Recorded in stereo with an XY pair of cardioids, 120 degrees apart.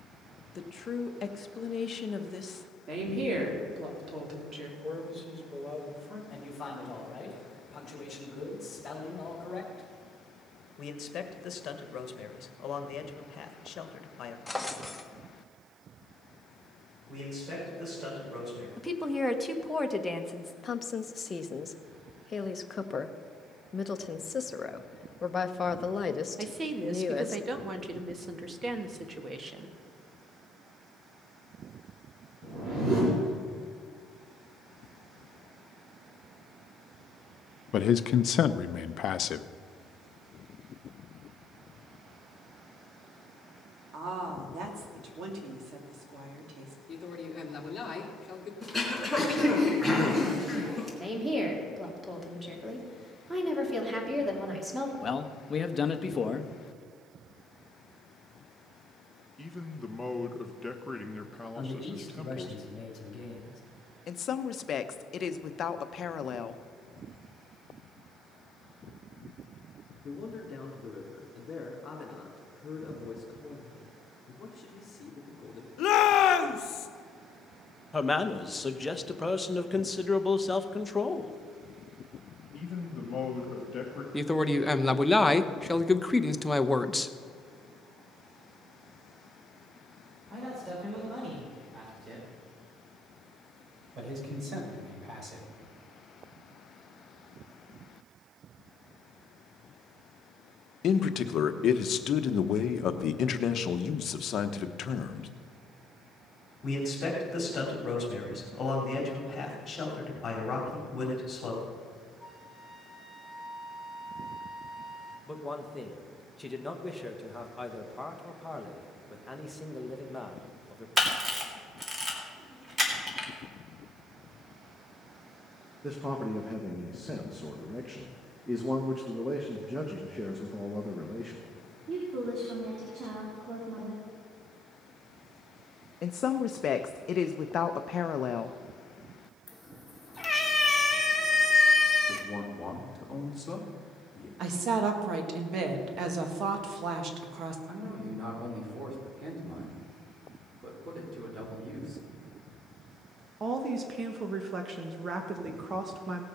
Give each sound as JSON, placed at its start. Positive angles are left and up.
{"t": 0.6, "sound": "a woman speaking", "azimuth_deg": 35, "distance_m": 1.1}
{"t": 2.9, "sound": "a woman speaking", "azimuth_deg": -50, "distance_m": 3.5}
{"t": 4.8, "sound": "a man speaking", "azimuth_deg": -15, "distance_m": 4.5}
{"t": 6.3, "sound": "a man speaking", "azimuth_deg": 30, "distance_m": 3.5}
{"t": 10.8, "sound": "a man speaking", "azimuth_deg": 55, "distance_m": 1.5}
{"t": 14.5, "sound": "a drawer", "azimuth_deg": 0, "distance_m": 1.1}
{"t": 17.1, "sound": "a man speaking", "azimuth_deg": -40, "distance_m": 5.5}
{"t": 18.8, "sound": "a woman speaking", "azimuth_deg": 5, "distance_m": 1.3}
{"t": 20.6, "sound": "a woman speaking", "azimuth_deg": 30, "distance_m": 1.0}
{"t": 26.4, "sound": "a woman speaking", "azimuth_deg": -30, "distance_m": 1.4}
{"t": 32.4, "sound": "a whoosh", "azimuth_deg": -40, "distance_m": 5.5}
{"t": 37.7, "sound": "a man speaking", "azimuth_deg": 50, "distance_m": 0.5}
{"t": 43.9, "sound": "a woman speaking", "azimuth_deg": -60, "distance_m": 2.5}
{"t": 46.9, "sound": "a man speaking", "azimuth_deg": 25, "distance_m": 2.5}
{"t": 48.6, "sound": "throat clearing", "azimuth_deg": -5, "distance_m": 3.5}
{"t": 51.0, "sound": "a woman speaking", "azimuth_deg": -10, "distance_m": 2.5}
{"t": 55.0, "sound": "a man speaking", "azimuth_deg": 30, "distance_m": 1.0}
{"t": 59.4, "sound": "a man speaking", "azimuth_deg": 5, "distance_m": 1.3}
{"t": 61.5, "sound": "a man speaking", "azimuth_deg": 40, "distance_m": 3.0}
{"t": 64.1, "sound": "a woman speaking", "azimuth_deg": 45, "distance_m": 0.9}
{"t": 70.0, "sound": "a man speaking", "azimuth_deg": 40, "distance_m": 3.0}
{"t": 75.8, "sound": "a shout", "azimuth_deg": 65, "distance_m": 1.0}
{"t": 77.9, "sound": "a man speaking", "azimuth_deg": 10, "distance_m": 1.0}
{"t": 82.5, "sound": "a man speaking", "azimuth_deg": 50, "distance_m": 1.7}
{"t": 84.1, "sound": "a man speaking", "azimuth_deg": 10, "distance_m": 0.7}
{"t": 90.3, "sound": "a man speaking", "azimuth_deg": -30, "distance_m": 3.5}
{"t": 94.0, "sound": "a man speaking", "azimuth_deg": -45, "distance_m": 5.5}
{"t": 100.8, "sound": "a man speaking", "azimuth_deg": 55, "distance_m": 0.9}
{"t": 106.6, "sound": "a man speaking", "azimuth_deg": 35, "distance_m": 3.0}
{"t": 112.2, "sound": "a flute", "azimuth_deg": 0, "distance_m": 2.5}
{"t": 115.3, "sound": "a man speaking", "azimuth_deg": 5, "distance_m": 1.4}
{"t": 121.0, "sound": "a camera shutter", "azimuth_deg": -20, "distance_m": 2.5}
{"t": 125.8, "sound": "a man speaking", "azimuth_deg": -5, "distance_m": 1.3}
{"t": 131.9, "sound": "a woman speaking", "azimuth_deg": -60, "distance_m": 3.0}
{"t": 136.0, "sound": "a woman speaking", "azimuth_deg": 45, "distance_m": 0.6}
{"t": 139.5, "sound": "a cat meowing", "azimuth_deg": 10, "distance_m": 1.6}
{"t": 142.1, "sound": "a man speaking", "azimuth_deg": 15, "distance_m": 3.0}
{"t": 144.4, "sound": "a woman speaking", "azimuth_deg": -60, "distance_m": 1.8}
{"t": 147.7, "sound": "a man speaking", "azimuth_deg": -40, "distance_m": 4.5}
{"t": 153.4, "sound": "a woman speaking", "azimuth_deg": -35, "distance_m": 1.3}